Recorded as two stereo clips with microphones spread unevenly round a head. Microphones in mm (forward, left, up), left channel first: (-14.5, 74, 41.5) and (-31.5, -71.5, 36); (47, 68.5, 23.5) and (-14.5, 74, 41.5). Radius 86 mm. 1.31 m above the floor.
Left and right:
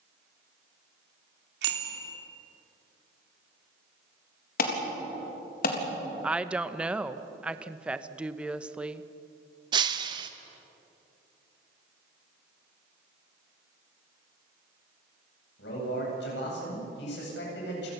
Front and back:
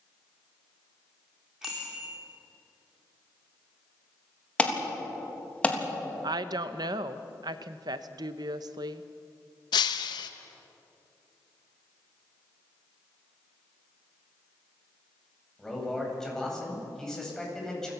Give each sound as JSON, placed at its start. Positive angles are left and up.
{"t": 1.6, "sound": "a bicycle bell", "azimuth_deg": -100, "distance_m": 2.5}
{"t": 4.6, "sound": "an alarm", "azimuth_deg": 60, "distance_m": 3.5}
{"t": 6.2, "sound": "a woman speaking", "azimuth_deg": 180, "distance_m": 0.9}
{"t": 9.7, "sound": "breaking glass", "azimuth_deg": -30, "distance_m": 0.7}
{"t": 15.6, "sound": "a man speaking", "azimuth_deg": 75, "distance_m": 9.0}